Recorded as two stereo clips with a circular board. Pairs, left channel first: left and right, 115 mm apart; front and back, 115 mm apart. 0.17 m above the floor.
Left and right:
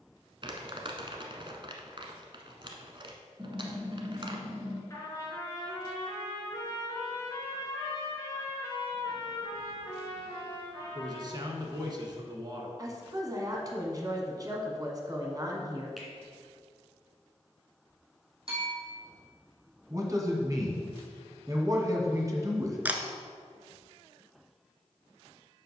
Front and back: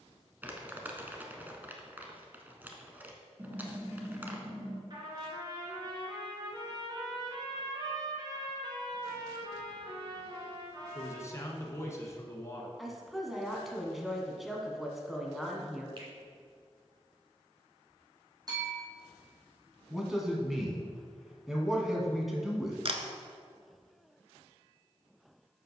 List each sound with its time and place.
0.4 s crumpling: 110° right, 1.0 m
3.4 s typing on a keyboard: 145° right, 2.5 m
4.9 s a trumpet: 145° left, 2.5 m
10.9 s a man speaking: 55° right, 1.4 m
12.8 s a woman speaking: 90° right, 1.4 m
16.0 s a finger snap: straight behind, 2 m
18.5 s a bell: 125° right, 3 m
19.9 s a man speaking: 95° right, 1.6 m
22.9 s a camera shutter: 165° right, 0.8 m